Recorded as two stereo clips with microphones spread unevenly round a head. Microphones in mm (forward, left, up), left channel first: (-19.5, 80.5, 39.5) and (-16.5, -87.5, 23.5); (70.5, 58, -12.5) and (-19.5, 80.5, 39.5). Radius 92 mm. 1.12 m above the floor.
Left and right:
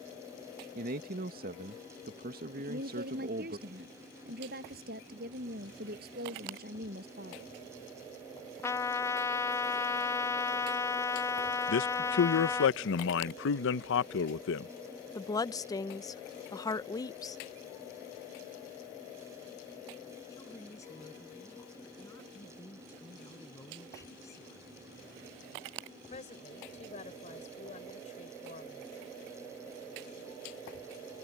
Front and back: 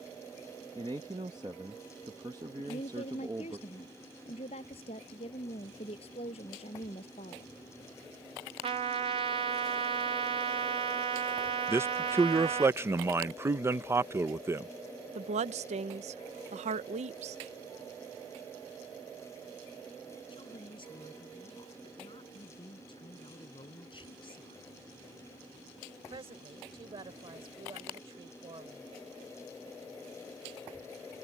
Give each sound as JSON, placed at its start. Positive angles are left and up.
{"t": 0.8, "sound": "a man speaking", "azimuth_deg": -125}
{"t": 2.6, "sound": "a woman speaking", "azimuth_deg": -50}
{"t": 8.6, "sound": "a trumpet", "azimuth_deg": 165}
{"t": 11.7, "sound": "a man speaking", "azimuth_deg": 95}
{"t": 15.2, "sound": "a woman speaking", "azimuth_deg": 160}
{"t": 20.3, "sound": "a woman speaking", "azimuth_deg": 15}
{"t": 26.1, "sound": "a woman speaking", "azimuth_deg": 140}